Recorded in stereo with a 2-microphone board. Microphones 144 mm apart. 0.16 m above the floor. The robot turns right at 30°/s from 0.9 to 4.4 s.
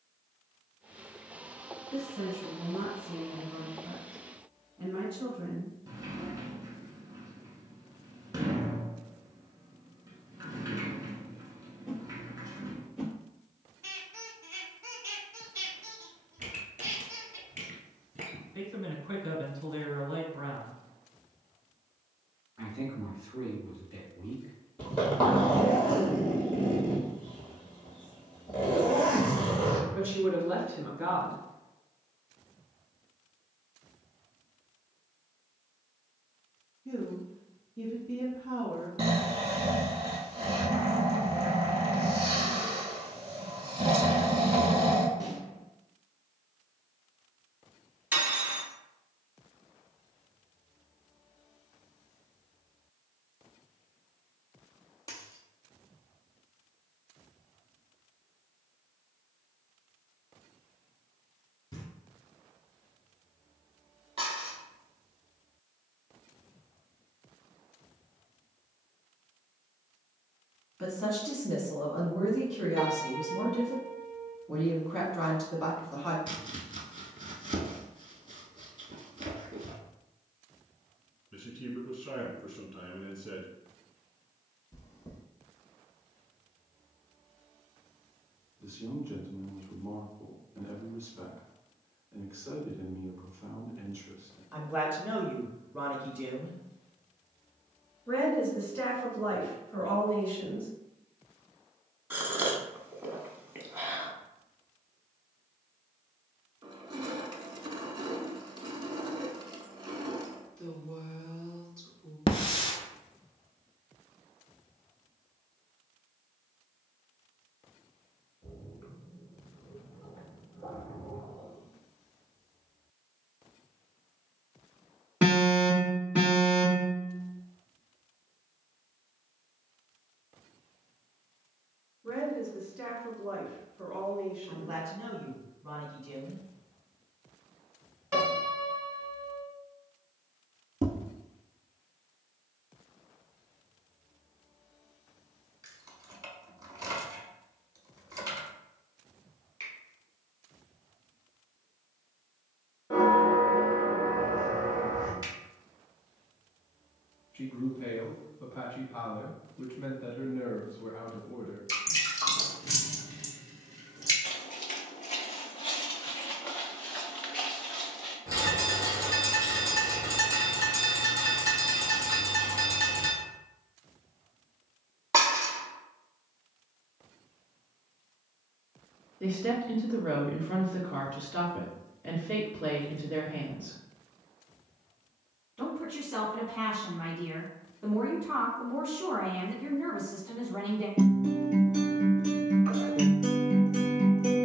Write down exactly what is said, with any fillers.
This country will not see a head on cut, and my children Bake them in a quick oven till they are a light brown. I think my three was a bit weak. But she would have left him a god. You, if it be a power... But such dismissal of unworthy curiosity was more difficult. William crept round to the back of the house. Missie Tibbert was silent for some time and then said, "This young gentleman was remarkable in every respect and excited in me a profound interest." I'm glad to know you, Ronicky Doon. Red is the staff of life for all nations. The world will... Red is the staff of life for all nations. I'm glad to know you, Ronicky Doon. She grew pale, a patchy pallor, which meant that her nerves were out of order. They stepped into the road in front of the car to stop it, and fate played into their hands. Don't put yourself in a passion, my dear. The more you talk, the more sure I am that your nervous system is running down.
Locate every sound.
1.9 s a woman speaking: 10° right (ahead or behind), 1.7 m; by 5.8 s 20° right (ahead or behind), 1.7 m
5.9 s a sliding door: 25° right (ahead or behind), 0.7 m
11.9 s a whoosh: 5° right (ahead or behind), 1.7 m
13.8 s a squeak: 20° right (ahead or behind), 0.8 m
16.4 s a pop: 70° right (ahead or behind), 0.9 m
18.5 s a man speaking: 30° right (ahead or behind), 1.2 m
22.6 s a man speaking: 25° right (ahead or behind), 1.9 m
24.8 s a zipper: 10° left (ahead or behind), 1.5 m
29.9 s a woman speaking: 15° right (ahead or behind), 1.1 m
36.9 s a woman speaking: 25° left (ahead or behind), 1.7 m
39.0 s snoring: 45° right (ahead or behind), 0.6 m
45.2 s a snare drum: 30° right (ahead or behind), 0.7 m
48.1 s cutlery clinking: 15° right (ahead or behind), 1.5 m
55.1 s a dropped coin: 25° left (ahead or behind), 0.9 m
61.7 s knocking: 30° left (ahead or behind), 1.5 m
64.2 s dishes clattering: 45° right (ahead or behind), 1.1 m
70.8 s a woman speaking: centre (ahead or behind), 1.1 m
72.8 s a piano: 5° left (ahead or behind), 1.5 m
74.5 s a woman speaking: 5° left (ahead or behind), 1.2 m
76.3 s chopping: 65° right (ahead or behind), 0.6 m
81.3 s a man speaking: 15° right (ahead or behind), 1.3 m
84.7 s chewing: 25° left (ahead or behind), 0.8 m
88.6 s a man speaking: 20° right (ahead or behind), 1.3 m
94.5 s a man speaking: 10° right (ahead or behind), 1.4 m
98.1 s a woman speaking: 15° left (ahead or behind), 1.8 m
102.1 s a gasp: 15° right (ahead or behind), 0.6 m
106.6 s crushing: 35° right (ahead or behind), 0.5 m
110.6 s a woman speaking: 5° left (ahead or behind), 1.6 m
112.3 s a hiss: 45° left (ahead or behind), 0.6 m
118.4 s a splash: 20° left (ahead or behind), 1.9 m
125.2 s an alarm: 10° right (ahead or behind), 1.7 m
132.0 s a woman speaking: 5° right (ahead or behind), 1.3 m
134.5 s a man speaking: 20° right (ahead or behind), 1.6 m
138.1 s a piano: 25° right (ahead or behind), 1.4 m
140.8 s tapping: 70° right (ahead or behind), 1.0 m
145.6 s keys jangling: 25° right (ahead or behind), 0.8 m
149.6 s a finger snap: 35° right (ahead or behind), 1.7 m
152.9 s a bell: 25° left (ahead or behind), 1.3 m
155.2 s a finger snap: 30° right (ahead or behind), 1.4 m
157.3 s a man speaking: 15° left (ahead or behind), 1.1 m
161.7 s dripping: 25° left (ahead or behind), 1.1 m
164.2 s footsteps: 70° left (ahead or behind), 0.6 m; by 168.2 s 5° left (ahead or behind), 1.7 m
168.3 s a bird: 25° right (ahead or behind), 0.8 m
175.1 s dishes clattering: 25° right (ahead or behind), 0.8 m
179.2 s a woman speaking: 10° left (ahead or behind), 1.8 m
185.6 s a woman speaking: 10° right (ahead or behind), 1.5 m
191.0 s a guitar: 5° right (ahead or behind), 1.3 m